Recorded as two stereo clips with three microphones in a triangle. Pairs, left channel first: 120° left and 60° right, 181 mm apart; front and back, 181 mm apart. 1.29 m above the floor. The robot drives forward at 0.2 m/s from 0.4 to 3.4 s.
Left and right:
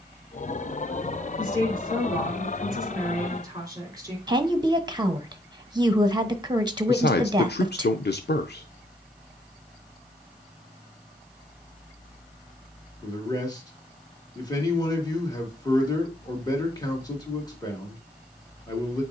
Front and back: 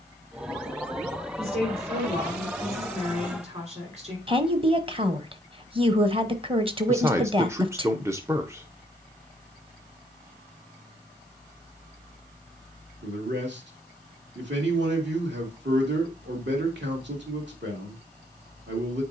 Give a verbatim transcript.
He stayed so long, Princess Mary and Natasha exchanged. Can you be a coward? You who have had the courage to witness Besides, the death the troops of don't disperse. For the rest, if any one of you have further or better counsel to expound, I will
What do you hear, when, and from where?
1.4 s a woman speaking: 125° right, 4.5 m; by 4.2 s 130° right, 4.5 m
4.3 s a woman speaking: 120° right, 1.0 m
6.9 s a man speaking: 110° left, 0.5 m
13.0 s a man speaking: 170° right, 2.5 m